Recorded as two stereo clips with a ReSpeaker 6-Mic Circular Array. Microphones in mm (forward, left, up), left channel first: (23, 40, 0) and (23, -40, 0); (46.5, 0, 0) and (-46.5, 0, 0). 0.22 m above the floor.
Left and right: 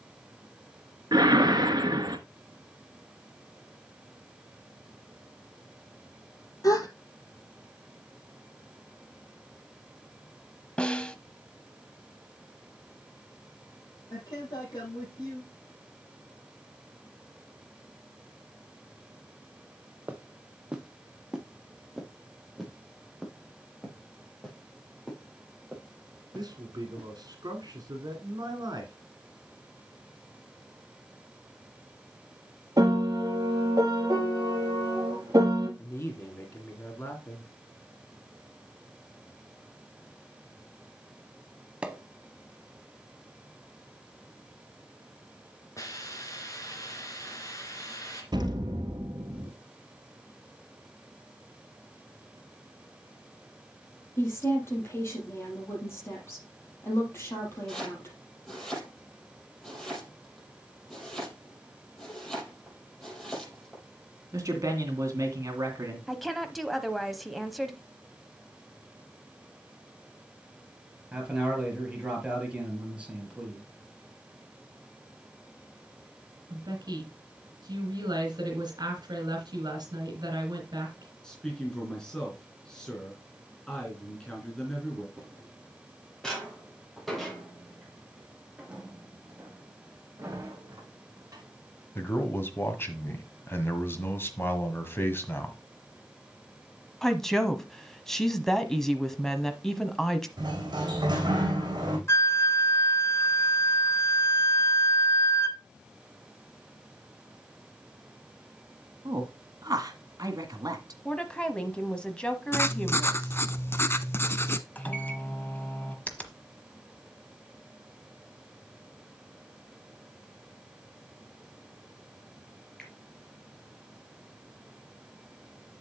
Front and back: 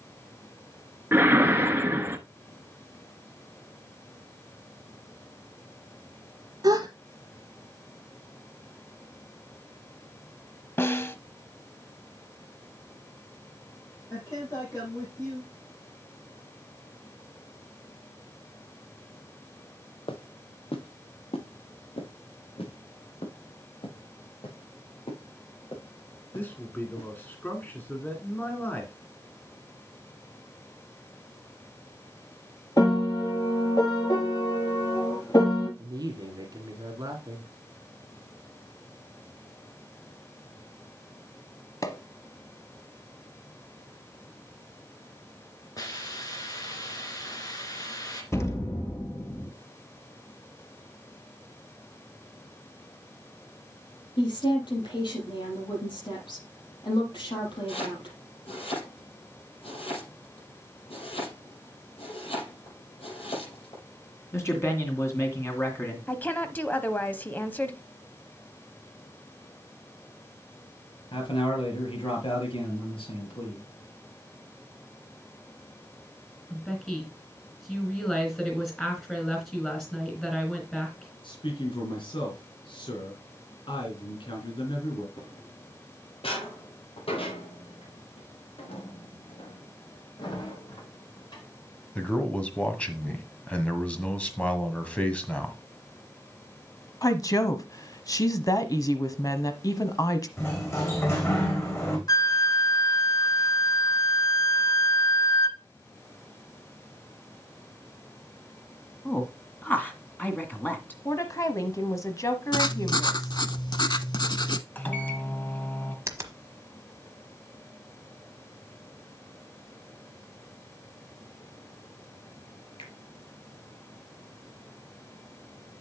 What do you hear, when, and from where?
1.1 s a whoosh: 115° right, 0.8 m
6.6 s a gasp: 130° left, 1.2 m
10.8 s a snare drum: 30° left, 0.6 m
14.1 s a man speaking: 60° left, 5.5 m
20.1 s footsteps: 20° right, 1.5 m; by 27.1 s 10° left, 5.5 m
26.3 s a man speaking: 65° right, 2 m
32.8 s a piano: 45° right, 3 m
35.8 s a woman speaking: 140° left, 2.5 m
41.8 s a pop: 20° right, 0.9 m
45.8 s a hiss: 45° left, 2.5 m
48.3 s an explosion: 60° right, 1.7 m
54.2 s a woman speaking: 35° left, 6 m
57.7 s chopping: 5° left, 6.5 m
64.3 s a man speaking: 50° right, 2.5 m
66.1 s a woman speaking: 5° left, 0.9 m
71.1 s a man speaking: 15° right, 5 m
76.5 s a woman speaking: 75° right, 2.5 m
81.2 s a man speaking: 10° left, 3 m
85.2 s footsteps: 15° left, 5 m; by 91.4 s 45° right, 3.5 m
92.0 s a man speaking: 65° left, 1.6 m
97.0 s a woman speaking: 10° left, 1.2 m
100.4 s a sliding door: 60° right, 3 m
102.1 s a flute: 40° left, 0.9 m
109.0 s a woman speaking: 65° right, 1.7 m
111.0 s a woman speaking: 20° left, 1.1 m
112.5 s writing: 35° left, 0.5 m
114.8 s a microwave: 45° left, 1.2 m
116.1 s a finger snap: 150° left, 1.1 m
122.8 s a finger snap: 10° left, 3.5 m